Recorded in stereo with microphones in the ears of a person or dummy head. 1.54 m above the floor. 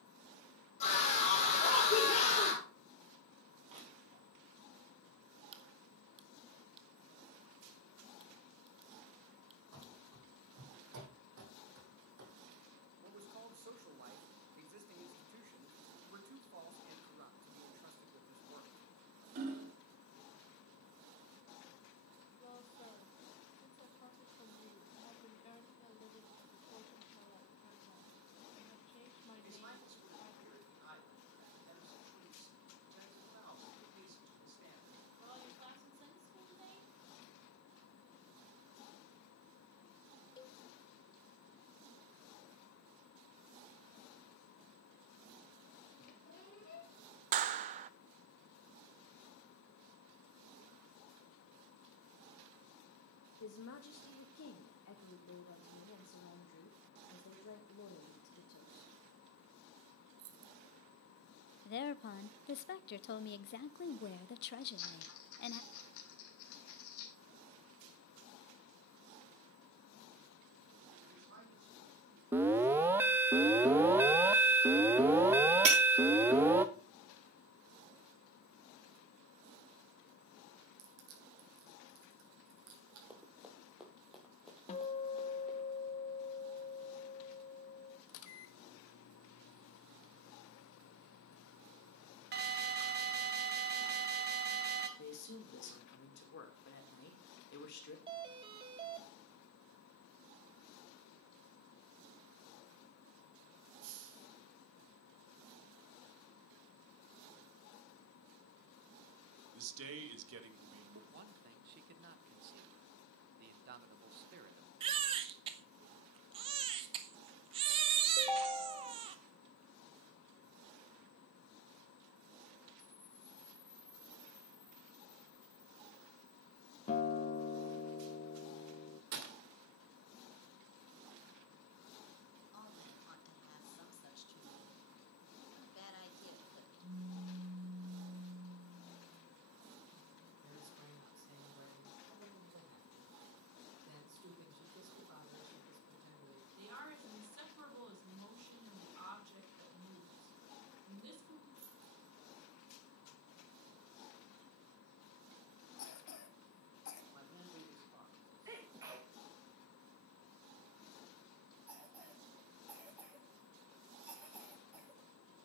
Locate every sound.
0.8 s a scream: 35° left (ahead or behind), 2 m
3.7 s crushing: 35° right (ahead or behind), 3 m
5.5 s a crack: 30° right (ahead or behind), 1.0 m
9.7 s running footsteps: 70° right (ahead or behind), 4.5 m; by 12.3 s 60° right (ahead or behind), 3.5 m
13.0 s a man speaking: 50° right (ahead or behind), 2 m
19.4 s hammering: 45° right (ahead or behind), 1.4 m
22.4 s a woman speaking: 35° left (ahead or behind), 1.9 m
29.4 s a man speaking: 65° right (ahead or behind), 6 m
35.2 s a woman speaking: 30° right (ahead or behind), 3 m
40.4 s a cowbell: 25° left (ahead or behind), 1.0 m
46.0 s a squeak: 50° left (ahead or behind), 3 m
47.3 s a clap: 40° right (ahead or behind), 0.5 m
53.4 s a woman speaking: 75° left (ahead or behind), 1.6 m
60.2 s keys jangling: 80° right, 2.5 m
61.6 s a woman speaking: 55° left (ahead or behind), 0.6 m
64.6 s scissors: 80° left, 2.5 m
71.0 s a man speaking: 60° right (ahead or behind), 3 m
72.3 s an alarm: 10° right (ahead or behind), 0.7 m
75.7 s breaking glass: 40° right (ahead or behind), 5.5 m
80.8 s crushing: 80° right, 5.5 m
83.1 s running footsteps: 10° right (ahead or behind), 2 m; by 85.7 s centre (ahead or behind), 4 m
84.7 s a guitar: 35° left (ahead or behind), 0.9 m
88.1 s a microwave: 75° left (ahead or behind), 0.7 m
92.3 s an alarm: 45° right (ahead or behind), 1.0 m
95.0 s a man speaking: 60° left (ahead or behind), 2.5 m
98.1 s a doorbell: 25° right (ahead or behind), 0.8 m
103.8 s a hiss: 80° right, 1.9 m
109.5 s a man speaking: 80° right, 1.7 m
111.1 s a man speaking: 55° right (ahead or behind), 1.0 m
114.8 s a baby crying: 30° right (ahead or behind), 0.8 m
118.2 s a ringtone: 5° left (ahead or behind), 1.0 m
122.8 s a camera shutter: 70° left (ahead or behind), 3 m
126.9 s a guitar: 40° left (ahead or behind), 0.7 m
129.1 s a gunshot: 60° right (ahead or behind), 2 m
132.5 s a woman speaking: 80° left, 1.9 m
136.8 s a pop: 40° right (ahead or behind), 4.5 m
140.4 s a man speaking: 75° right (ahead or behind), 6.5 m
146.6 s a woman speaking: 85° right, 5.5 m
151.6 s keys jangling: 55° right (ahead or behind), 3 m
155.8 s a cough: 75° left (ahead or behind), 2.0 m
157.1 s a man speaking: 20° right (ahead or behind), 1.7 m
158.4 s a sneeze: 15° right (ahead or behind), 2 m
161.7 s a cough: 10° right (ahead or behind), 4.5 m